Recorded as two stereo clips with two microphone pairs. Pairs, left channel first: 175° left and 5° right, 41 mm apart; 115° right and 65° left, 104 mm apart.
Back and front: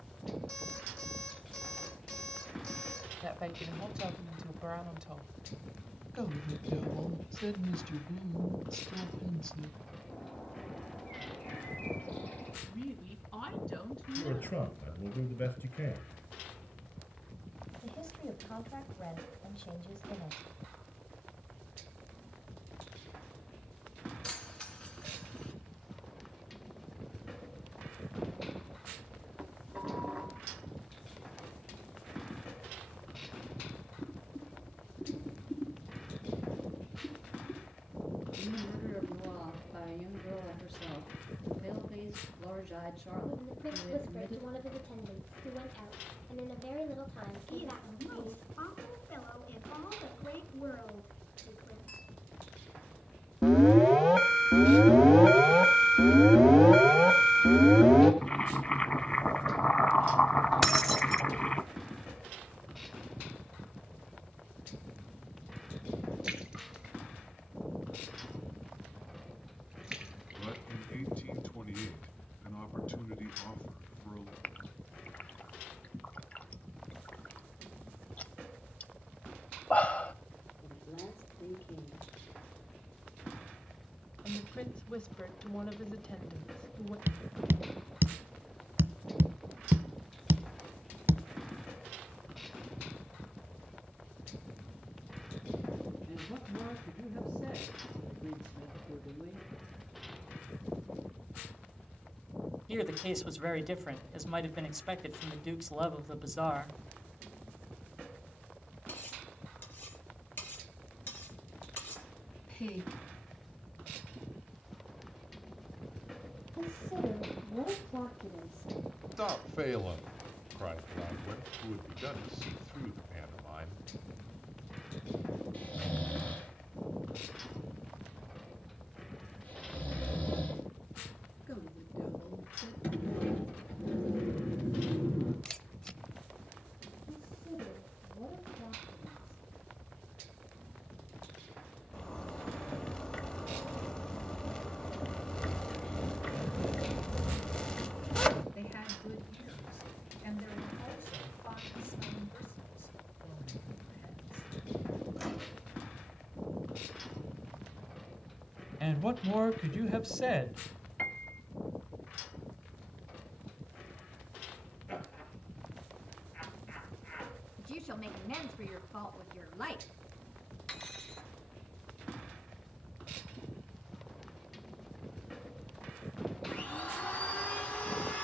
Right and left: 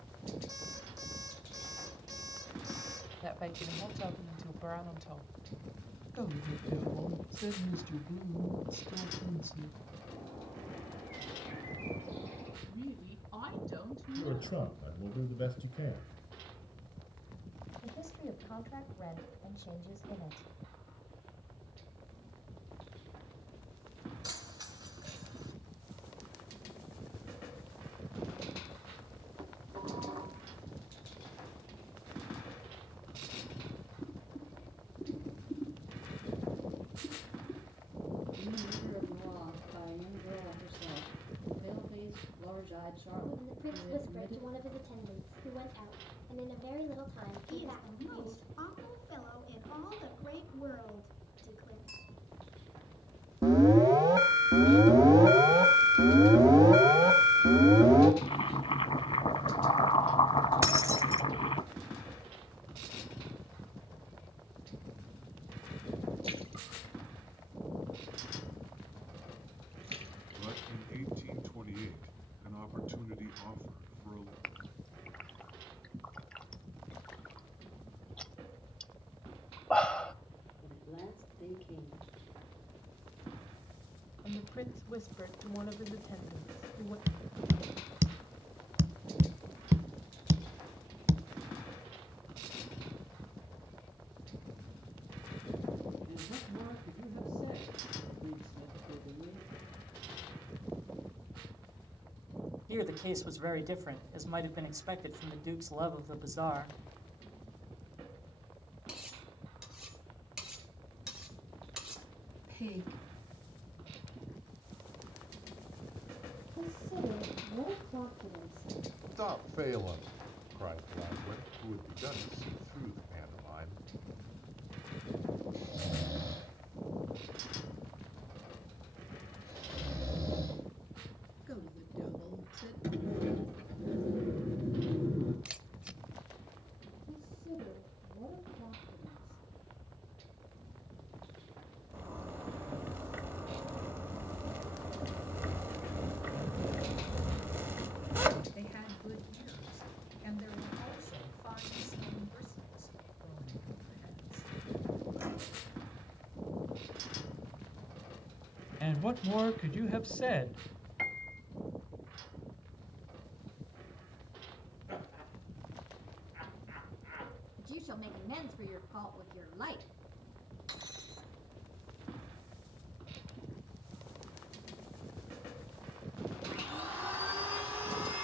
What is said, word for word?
That bacon in one oven until brown on top. Go ahead, Cowboy, said Mister Boone, still pensive. Really, I don't know. You're a Trump, and we'll do the best you can. The history of contract rent and changes in it. In the murder of Noah by a young girl like herself, the pale-faced, large-eyed Charlotte... And the prince whispered to one of his attendants, who went out, and in a very little time came back with the news. He's the most awful fellow in all the great world, declared. But in eighteen twenty-eight, an opportunity offered for a... But at last they came. And the prince whispered to one of his attendants, who went... And what more could you have said? Agreed Smith approvingly. Here the case was very different, as might have been expected from the Duke's love of the bizarre. Pig. Consider what o'clock it is. Stop Phelan, cried Gladwin, who had begun to see through the pantomime. Go to the devil, said... Consider what o'clock it is. They had good ears, and there were also fine-smelling bristles growing from their heads. And what more could you have said? But you shall make amends for your fault with your life.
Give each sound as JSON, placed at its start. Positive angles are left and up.
{"t": 0.5, "sound": "an alarm clock", "azimuth_deg": 115, "distance_m": 6.5}
{"t": 3.2, "sound": "a woman speaking", "azimuth_deg": -20, "distance_m": 0.9}
{"t": 6.1, "sound": "a woman speaking", "azimuth_deg": -140, "distance_m": 1.5}
{"t": 10.1, "sound": "a bird", "azimuth_deg": 130, "distance_m": 6.0}
{"t": 12.7, "sound": "a woman speaking", "azimuth_deg": 115, "distance_m": 3.0}
{"t": 14.2, "sound": "a man speaking", "azimuth_deg": -150, "distance_m": 4.0}
{"t": 17.8, "sound": "a woman speaking", "azimuth_deg": -135, "distance_m": 1.3}
{"t": 24.2, "sound": "keys jangling", "azimuth_deg": 110, "distance_m": 2.0}
{"t": 29.4, "sound": "dishes clattering", "azimuth_deg": 60, "distance_m": 1.2}
{"t": 34.0, "sound": "boiling", "azimuth_deg": 145, "distance_m": 7.5}
{"t": 38.4, "sound": "a woman speaking", "azimuth_deg": 95, "distance_m": 5.0}
{"t": 43.4, "sound": "a woman speaking", "azimuth_deg": 120, "distance_m": 9.0}
{"t": 47.5, "sound": "a woman speaking", "azimuth_deg": -165, "distance_m": 3.0}
{"t": 51.9, "sound": "a bell", "azimuth_deg": 125, "distance_m": 7.0}
{"t": 53.4, "sound": "an alarm", "azimuth_deg": 90, "distance_m": 2.0}
{"t": 58.2, "sound": "boiling", "azimuth_deg": -120, "distance_m": 0.8}
{"t": 60.6, "sound": "keys jangling", "azimuth_deg": 90, "distance_m": 0.8}
{"t": 66.2, "sound": "a splash", "azimuth_deg": 70, "distance_m": 2.0}
{"t": 70.4, "sound": "a man speaking", "azimuth_deg": 130, "distance_m": 2.0}
{"t": 74.4, "sound": "a gasp", "azimuth_deg": 175, "distance_m": 0.7}
{"t": 80.6, "sound": "a woman speaking", "azimuth_deg": 165, "distance_m": 5.0}
{"t": 84.2, "sound": "a woman speaking", "azimuth_deg": -145, "distance_m": 1.1}
{"t": 87.1, "sound": "tapping", "azimuth_deg": 0, "distance_m": 0.6}
{"t": 96.1, "sound": "a man speaking", "azimuth_deg": 95, "distance_m": 3.5}
{"t": 102.7, "sound": "a man speaking", "azimuth_deg": 75, "distance_m": 1.3}
{"t": 108.9, "sound": "cutlery clinking", "azimuth_deg": 150, "distance_m": 3.5}
{"t": 112.5, "sound": "a woman speaking", "azimuth_deg": 125, "distance_m": 2.0}
{"t": 116.6, "sound": "a woman speaking", "azimuth_deg": 110, "distance_m": 7.5}
{"t": 119.2, "sound": "a man speaking", "azimuth_deg": 65, "distance_m": 1.0}
{"t": 125.5, "sound": "snoring", "azimuth_deg": 125, "distance_m": 2.0}
{"t": 131.5, "sound": "a woman speaking", "azimuth_deg": 155, "distance_m": 4.0}
{"t": 132.8, "sound": "a sliding door", "azimuth_deg": 130, "distance_m": 5.0}
{"t": 135.4, "sound": "a camera shutter", "azimuth_deg": 135, "distance_m": 0.9}
{"t": 137.1, "sound": "a woman speaking", "azimuth_deg": 100, "distance_m": 10.0}
{"t": 141.9, "sound": "a zipper", "azimuth_deg": 125, "distance_m": 0.7}
{"t": 148.6, "sound": "a woman speaking", "azimuth_deg": 180, "distance_m": 4.5}
{"t": 155.2, "sound": "a microwave", "azimuth_deg": 90, "distance_m": 0.7}
{"t": 158.8, "sound": "a man speaking", "azimuth_deg": -60, "distance_m": 0.9}
{"t": 161.0, "sound": "a piano", "azimuth_deg": 155, "distance_m": 1.6}
{"t": 164.9, "sound": "laughter", "azimuth_deg": 125, "distance_m": 5.5}
{"t": 167.6, "sound": "a woman speaking", "azimuth_deg": 105, "distance_m": 3.0}
{"t": 170.7, "sound": "cutlery clinking", "azimuth_deg": 105, "distance_m": 2.0}
{"t": 176.4, "sound": "a blender", "azimuth_deg": 135, "distance_m": 4.5}